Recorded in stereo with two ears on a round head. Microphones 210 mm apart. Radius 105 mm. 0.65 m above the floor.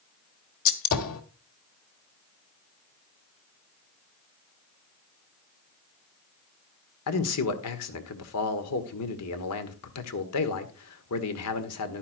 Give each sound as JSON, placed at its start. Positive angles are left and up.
{"t": 0.7, "sound": "a gunshot", "side_deg": 60, "distance_m": 1.3}
{"t": 7.1, "sound": "a man speaking", "side_deg": 70, "distance_m": 1.6}